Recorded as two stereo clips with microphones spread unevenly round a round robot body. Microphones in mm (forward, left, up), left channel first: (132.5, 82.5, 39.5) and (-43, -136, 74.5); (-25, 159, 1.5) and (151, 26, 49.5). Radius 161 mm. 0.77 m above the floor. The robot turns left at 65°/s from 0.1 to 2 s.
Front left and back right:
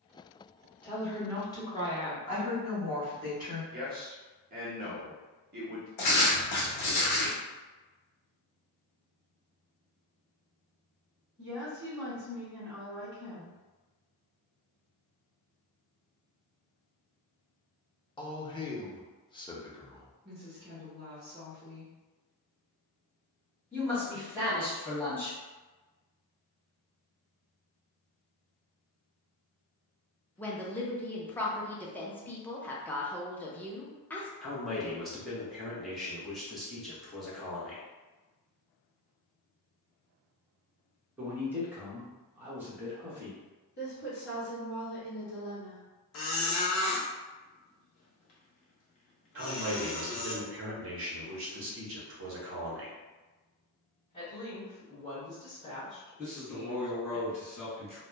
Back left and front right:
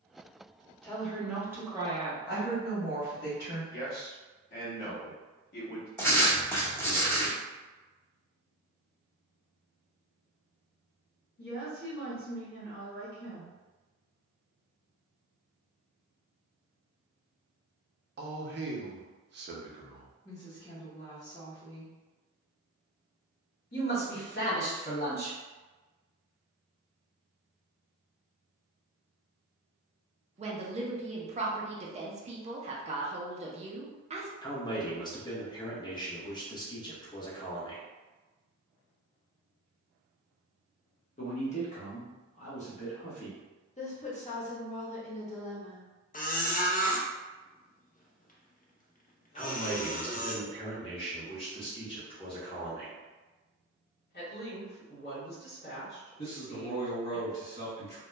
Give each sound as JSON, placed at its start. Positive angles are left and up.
{"t": 0.8, "sound": "a woman speaking", "azimuth_deg": 105, "distance_m": 0.9}
{"t": 2.3, "sound": "a woman speaking", "azimuth_deg": 140, "distance_m": 0.9}
{"t": 3.7, "sound": "a man speaking", "azimuth_deg": 170, "distance_m": 0.7}
{"t": 6.0, "sound": "writing", "azimuth_deg": 60, "distance_m": 1.0}
{"t": 11.4, "sound": "a woman speaking", "azimuth_deg": 140, "distance_m": 1.5}
{"t": 18.2, "sound": "a man speaking", "azimuth_deg": -5, "distance_m": 0.7}
{"t": 20.2, "sound": "a woman speaking", "azimuth_deg": -170, "distance_m": 0.7}
{"t": 23.7, "sound": "a man speaking", "azimuth_deg": 130, "distance_m": 1.5}
{"t": 30.4, "sound": "a woman speaking", "azimuth_deg": 5, "distance_m": 0.5}
{"t": 34.4, "sound": "a man speaking", "azimuth_deg": 130, "distance_m": 0.7}
{"t": 41.2, "sound": "a man speaking", "azimuth_deg": 140, "distance_m": 1.0}
{"t": 43.8, "sound": "a woman speaking", "azimuth_deg": 95, "distance_m": 1.0}
{"t": 46.1, "sound": "a squeak", "azimuth_deg": 90, "distance_m": 0.6}
{"t": 49.4, "sound": "a man speaking", "azimuth_deg": -165, "distance_m": 0.8}
{"t": 54.1, "sound": "a woman speaking", "azimuth_deg": 120, "distance_m": 1.5}
{"t": 56.2, "sound": "a man speaking", "azimuth_deg": 135, "distance_m": 1.7}